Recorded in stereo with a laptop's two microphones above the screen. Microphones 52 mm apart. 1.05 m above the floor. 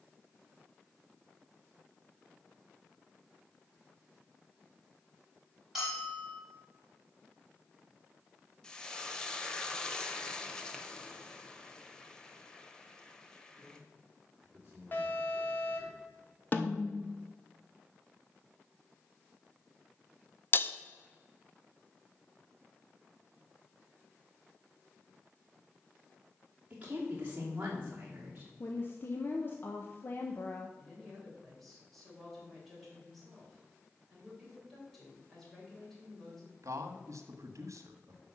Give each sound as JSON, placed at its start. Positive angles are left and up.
{"t": 5.8, "sound": "a bell", "side_deg": -10, "distance_m": 4.5}
{"t": 8.6, "sound": "frying", "side_deg": 15, "distance_m": 0.9}
{"t": 13.6, "sound": "a man speaking", "side_deg": -25, "distance_m": 4.0}
{"t": 14.9, "sound": "an alarm", "side_deg": 40, "distance_m": 1.7}
{"t": 16.5, "sound": "a snare drum", "side_deg": 35, "distance_m": 0.9}
{"t": 20.5, "sound": "breaking glass", "side_deg": 45, "distance_m": 0.6}
{"t": 26.7, "sound": "a woman speaking", "side_deg": -30, "distance_m": 3.0}
{"t": 28.6, "sound": "a woman speaking", "side_deg": 45, "distance_m": 0.8}
{"t": 30.8, "sound": "a woman speaking", "side_deg": 0, "distance_m": 4.0}
{"t": 36.6, "sound": "a man speaking", "side_deg": -80, "distance_m": 1.3}